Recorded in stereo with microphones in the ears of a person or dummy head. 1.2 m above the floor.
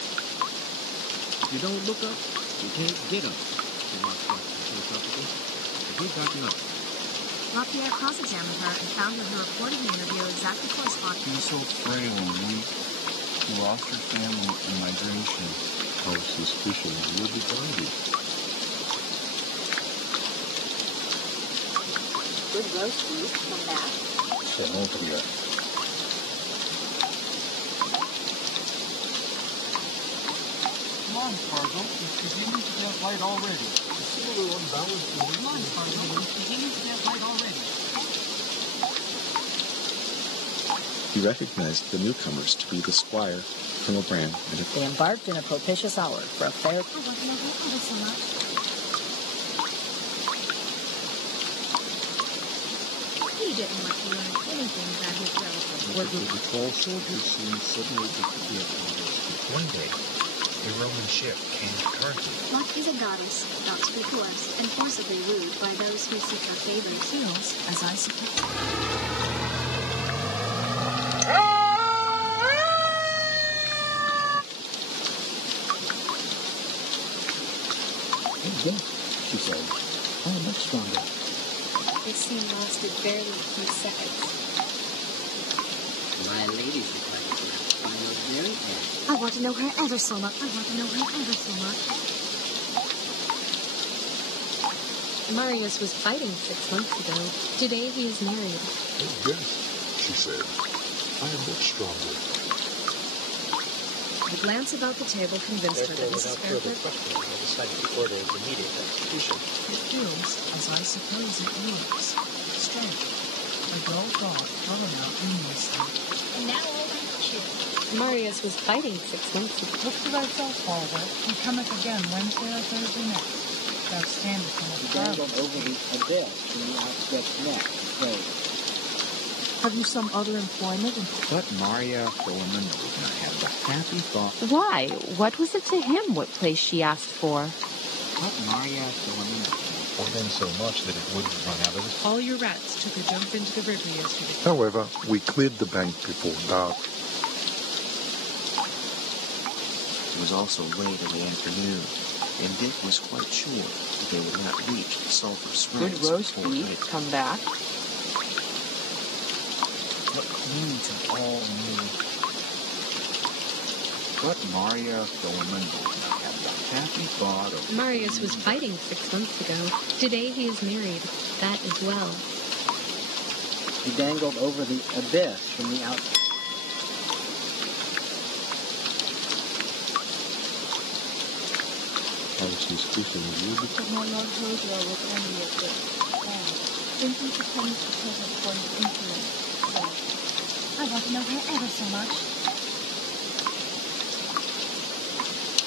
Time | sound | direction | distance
1.4 | a man speaking | 20° left (ahead or behind) | ?
7.5 | a woman speaking | 65° left (ahead or behind) | ?
11.2 | a man speaking | 55° left (ahead or behind) | ?
16.0 | a man speaking | 30° left (ahead or behind) | ?
22.5 | a woman speaking | 20° right (ahead or behind) | ?
24.4 | a man speaking | 20° left (ahead or behind) | ?
31.1 | a man speaking | 20° left (ahead or behind) | ?
34.0 | a man speaking | 25° left (ahead or behind) | ?
35.4 | a man speaking | 85° left | ?
41.1 | a man speaking | 35° left (ahead or behind) | ?
44.8 | a man speaking | 25° left (ahead or behind) | ?
46.9 | a woman speaking | 80° left | ?
53.4 | a woman speaking | 5° right (ahead or behind) | ?
55.9 | a man speaking | 20° left (ahead or behind) | ?
59.5 | a man speaking | 60° right (ahead or behind) | ?
62.5 | a woman speaking | 75° right (ahead or behind) | ?
66.9 | a woman speaking | 85° left | ?
68.4 | a siren | 5° right (ahead or behind) | ?
78.4 | a man speaking | 30° left (ahead or behind) | ?
82.0 | a woman speaking | 45° left (ahead or behind) | ?
86.2 | a man speaking | 70° left (ahead or behind) | ?
89.1 | a woman speaking | 10° right (ahead or behind) | ?
90.4 | a woman speaking | 10° left (ahead or behind) | ?
95.3 | a woman speaking | 25° left (ahead or behind) | ?
99.0 | a man speaking | 15° right (ahead or behind) | ?
104.3 | a woman speaking | 40° right (ahead or behind) | ?
105.8 | a man speaking | 40° right (ahead or behind) | ?
109.7 | a woman speaking | 70° left (ahead or behind) | ?
116.3 | a woman speaking | 45° left (ahead or behind) | ?
117.9 | a woman speaking | 35° left (ahead or behind) | ?
119.8 | a woman speaking | 10° right (ahead or behind) | ?
124.8 | a man speaking | 40° right (ahead or behind) | ?
129.6 | a woman speaking | 20° left (ahead or behind) | ?
131.3 | a man speaking | 45° left (ahead or behind) | ?
134.4 | a woman speaking | 10° left (ahead or behind) | ?
138.2 | a man speaking | 35° left (ahead or behind) | ?
140.0 | a man speaking | 5° left (ahead or behind) | ?
142.0 | a woman speaking | 50° left (ahead or behind) | ?
144.4 | a man speaking | 10° right (ahead or behind) | ?
150.1 | a man speaking | 80° left | ?
155.8 | a woman speaking | 5° right (ahead or behind) | ?
160.1 | a man speaking | 50° left (ahead or behind) | ?
164.2 | a man speaking | 55° right (ahead or behind) | ?
167.7 | a woman speaking | 40° right (ahead or behind) | ?
173.8 | a man speaking | 10° right (ahead or behind) | ?
176.1 | a clink | 50° left (ahead or behind) | ?
182.4 | a man speaking | 30° left (ahead or behind) | ?
183.8 | a woman speaking | 25° right (ahead or behind) | ?
190.8 | a woman speaking | centre (ahead or behind) | ?